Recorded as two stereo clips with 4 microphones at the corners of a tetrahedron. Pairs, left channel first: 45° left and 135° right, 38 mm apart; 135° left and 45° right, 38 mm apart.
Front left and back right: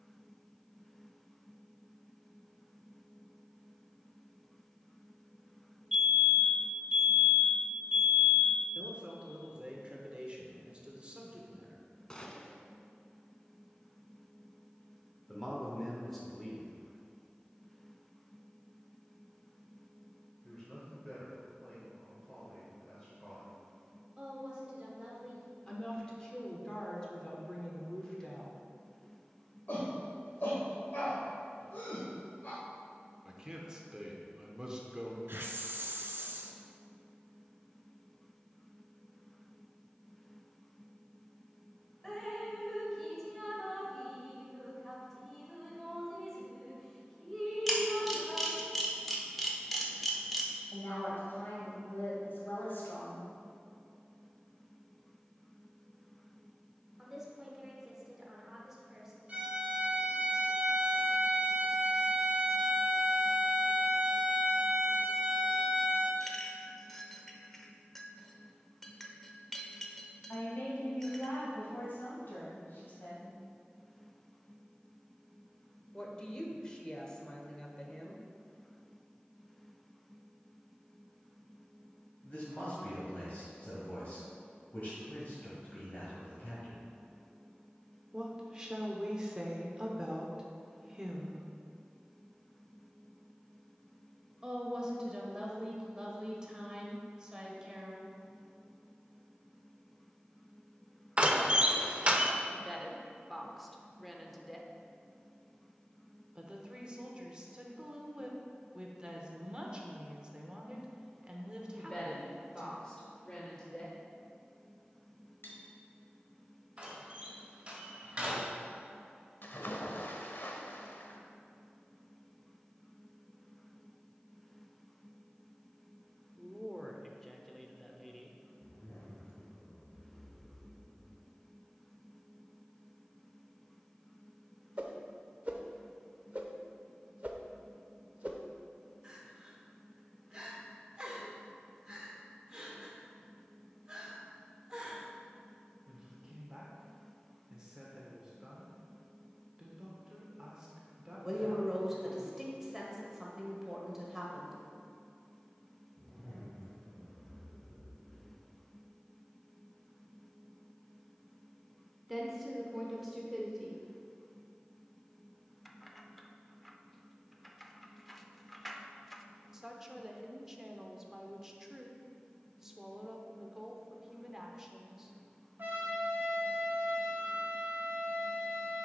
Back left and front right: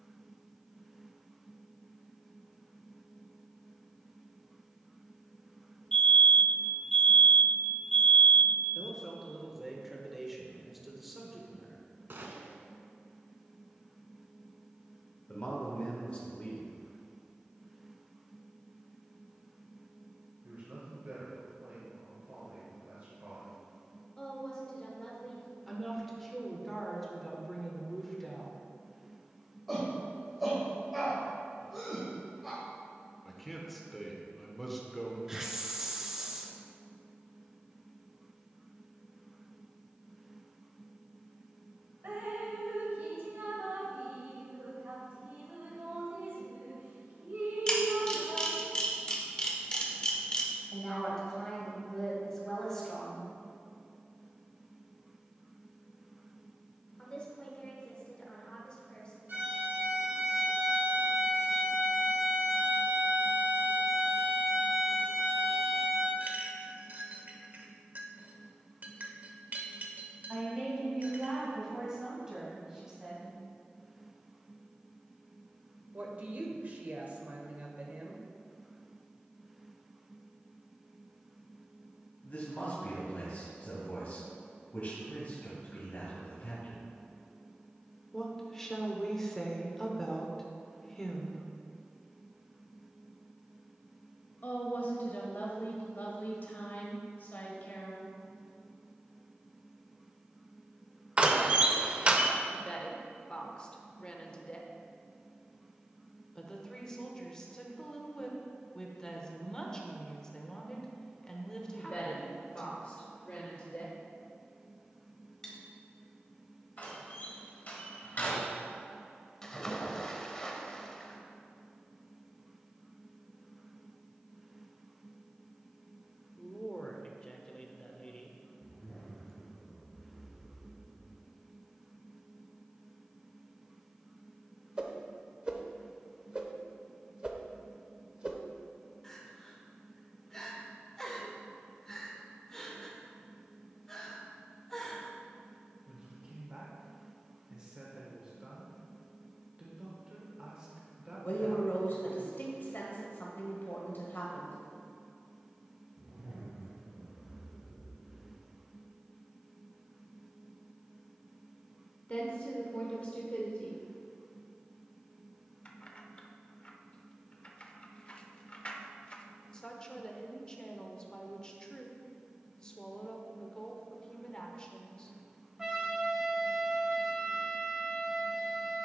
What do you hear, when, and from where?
5.9 s a fire alarm: 165° left, 2.5 m
8.8 s a man speaking: 130° right, 1.1 m
12.1 s a gunshot: 25° right, 0.7 m
15.3 s a man speaking: 125° left, 1.0 m
20.4 s a man speaking: 30° right, 1.5 m
24.2 s a woman speaking: straight behind, 1.0 m
25.7 s a woman speaking: 50° left, 1.3 m
29.7 s a shout: 40° left, 1.7 m
33.2 s a man speaking: 150° right, 0.9 m
35.3 s a hiss: 125° right, 0.9 m
42.0 s dripping: 40° right, 1.4 m
47.7 s a camera shutter: 130° left, 1.1 m
50.7 s a woman speaking: 55° left, 2.5 m
57.0 s a woman speaking: 155° left, 1.4 m
59.3 s a violin: 80° right, 2.5 m
66.2 s a clink: 35° right, 0.8 m
70.3 s a woman speaking: 25° left, 2.5 m
75.9 s a woman speaking: 20° right, 1.2 m
82.2 s a man speaking: 90° left, 2 m
88.1 s a woman speaking: 170° right, 0.8 m
94.4 s a woman speaking: 155° left, 1.5 m
101.2 s a door slam: 90° right, 0.6 m
102.5 s a woman speaking: 130° left, 0.8 m
106.3 s a woman speaking: 175° right, 1.0 m
111.8 s a woman speaking: 105° left, 1.0 m
115.4 s cutlery clinking: 55° left, 1.3 m
116.8 s a door slam: 165° left, 1.7 m
119.4 s a splash: 60° left, 0.8 m
126.4 s a man speaking: 115° left, 0.8 m
128.6 s a zipper: 60° left, 1.2 m
134.8 s a whoosh: 105° right, 0.7 m
139.0 s crying: 170° right, 1.4 m
145.9 s a man speaking: 85° right, 1.2 m
151.2 s a woman speaking: 145° left, 1.6 m
156.0 s a zipper: 30° right, 2.5 m
162.1 s a woman speaking: 140° left, 1.0 m
165.7 s keys jangling: 130° left, 0.6 m
169.5 s a woman speaking: 160° left, 0.8 m
175.6 s a trumpet: 120° right, 1.3 m